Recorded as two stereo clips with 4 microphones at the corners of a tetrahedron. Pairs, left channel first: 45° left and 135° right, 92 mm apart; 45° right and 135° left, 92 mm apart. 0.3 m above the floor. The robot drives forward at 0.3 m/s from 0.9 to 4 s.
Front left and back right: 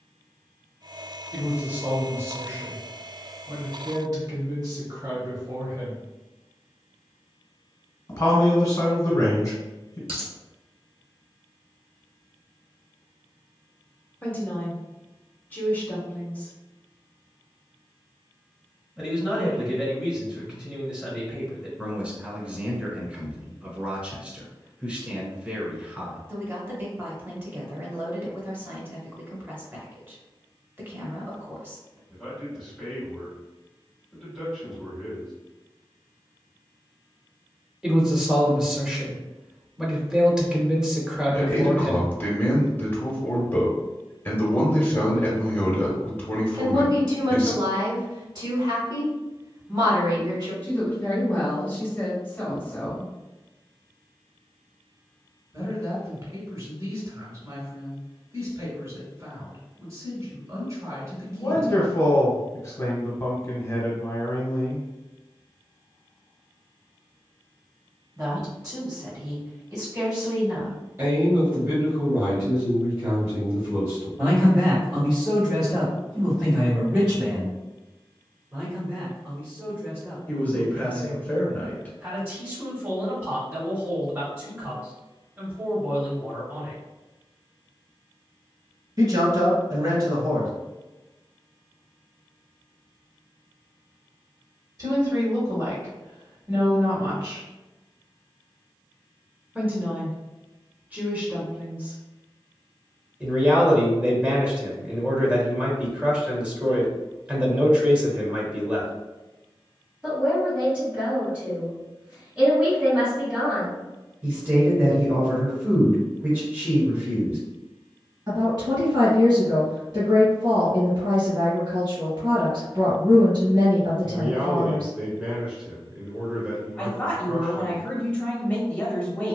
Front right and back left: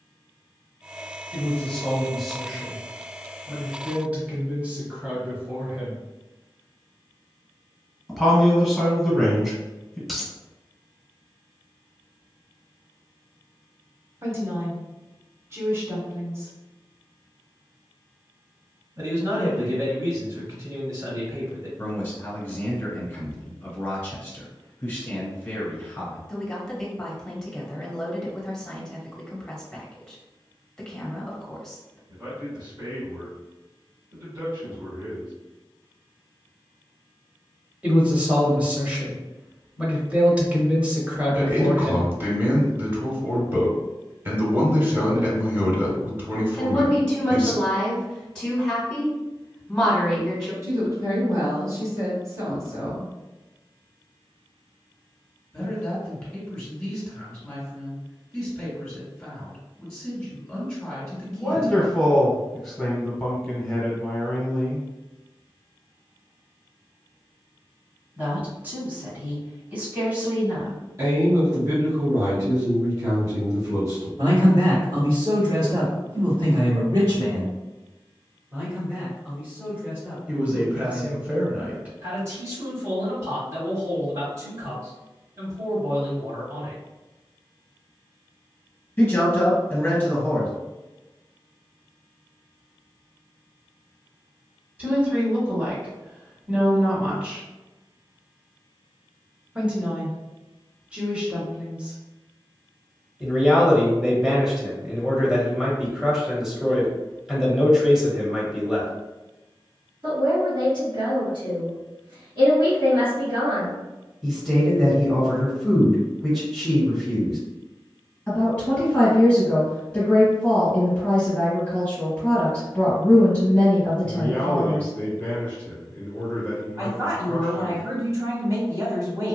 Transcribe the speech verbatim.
He was a solemn social, but he failed to convince the crowd before him. Upon the other side of the range, he... twenty-nine. Jewish dumplings. But he was not able to give any reasons for continuing the Sunday paper that... From was Alexander and Company of Rochester, who stand very high. So we got the big biplane together and loaded it with our scientifically compressed baggage. The camera, of course. If I did the spade work, the deductions were his. It was a solemn assertion, but he failed to convince the crowd before him. At eight o'clock, they manned the twelve-oared boat, and the one they found at Mayoda with twenty-four men. And one being too much alive, too happy? Moderate your children. She looked very well. She said so-and-so. Better that than papers in these times, my friend. These papers, if found, would send you untried to the guillotine. Wonderful! Exclaimed the Pumpkinhead admiringly. That, too, said he, is scarcely known. Aim of the biblical writers in recounting the flood story. When I come back, I'll be so dressed up, you will think I am a rich man. When I come back, I'll be so dressed up. He was a passing fair knight. Add a teaspoonful in a pot that will hold about two cups, and pour boiling water on it. He jumped up and ran to the horse. Two and three look alike. No, not much. twenty-nine. Jewish dumplings. In reality, they banished him in order that he might be crushed and destroyed, and that no trace of him might be left. But where were they to go to? In a week they must be gone. He stated that he offered her food, which she refused. About twenty-five years ago, the great fall in the price of agricultural products brought ruin to many of the tenant farmers. In reality, they banished him in order that he might be crushed. I thought you were when I heard you trying to make the others wait.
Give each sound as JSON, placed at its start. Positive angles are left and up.
{"t": 1.3, "sound": "a man speaking", "azimuth_deg": -90, "distance_m": 0.9}
{"t": 8.1, "sound": "a man speaking", "azimuth_deg": 45, "distance_m": 1.3}
{"t": 10.1, "sound": "a dropped coin", "azimuth_deg": -135, "distance_m": 0.9}
{"t": 14.2, "sound": "a woman speaking", "azimuth_deg": 105, "distance_m": 1.1}
{"t": 19.0, "sound": "a man speaking", "azimuth_deg": 150, "distance_m": 1.2}
{"t": 21.8, "sound": "a man speaking", "azimuth_deg": -75, "distance_m": 1.0}
{"t": 26.3, "sound": "a woman speaking", "azimuth_deg": -120, "distance_m": 1.0}
{"t": 32.1, "sound": "a man speaking", "azimuth_deg": 135, "distance_m": 1.9}
{"t": 37.8, "sound": "a man speaking", "azimuth_deg": 165, "distance_m": 0.9}
{"t": 41.3, "sound": "a man speaking", "azimuth_deg": 95, "distance_m": 1.1}
{"t": 46.5, "sound": "a woman speaking", "azimuth_deg": -125, "distance_m": 1.8}
{"t": 50.6, "sound": "a woman speaking", "azimuth_deg": 110, "distance_m": 1.8}
{"t": 55.5, "sound": "a woman speaking", "azimuth_deg": -120, "distance_m": 1.8}
{"t": 61.3, "sound": "a man speaking", "azimuth_deg": 40, "distance_m": 1.2}
{"t": 68.2, "sound": "a woman speaking", "azimuth_deg": -160, "distance_m": 1.5}
{"t": 71.0, "sound": "a man speaking", "azimuth_deg": 175, "distance_m": 1.3}
{"t": 74.2, "sound": "a man speaking", "azimuth_deg": 145, "distance_m": 2.0}
{"t": 78.5, "sound": "a man speaking", "azimuth_deg": 180, "distance_m": 1.1}
{"t": 80.3, "sound": "a man speaking", "azimuth_deg": 95, "distance_m": 1.1}
{"t": 82.0, "sound": "a man speaking", "azimuth_deg": 170, "distance_m": 2.0}
{"t": 89.0, "sound": "a man speaking", "azimuth_deg": -110, "distance_m": 1.5}
{"t": 94.8, "sound": "a woman speaking", "azimuth_deg": -160, "distance_m": 1.9}
{"t": 99.5, "sound": "a woman speaking", "azimuth_deg": -170, "distance_m": 0.9}
{"t": 103.2, "sound": "a man speaking", "azimuth_deg": -155, "distance_m": 1.0}
{"t": 110.0, "sound": "a woman speaking", "azimuth_deg": 155, "distance_m": 1.9}
{"t": 114.2, "sound": "a woman speaking", "azimuth_deg": -135, "distance_m": 1.3}
{"t": 118.3, "sound": "a woman speaking", "azimuth_deg": -115, "distance_m": 1.4}
{"t": 124.0, "sound": "a man speaking", "azimuth_deg": -80, "distance_m": 1.2}
{"t": 126.8, "sound": "a woman speaking", "azimuth_deg": 115, "distance_m": 1.3}